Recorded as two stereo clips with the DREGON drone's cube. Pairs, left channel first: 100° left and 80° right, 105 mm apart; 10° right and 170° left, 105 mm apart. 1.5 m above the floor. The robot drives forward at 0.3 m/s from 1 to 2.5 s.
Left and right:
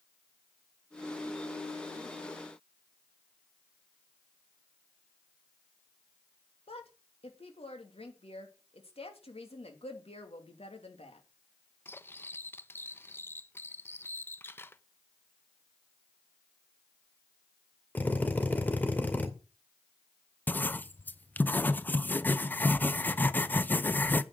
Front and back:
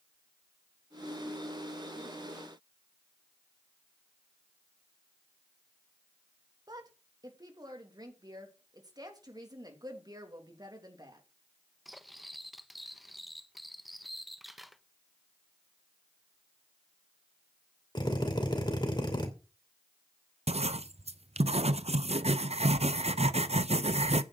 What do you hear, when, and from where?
6.7 s a woman speaking: 120° left, 3 m
11.8 s cutlery clinking: 80° left, 0.7 m
17.9 s a drill: 30° left, 2 m
20.5 s writing: 170° left, 0.6 m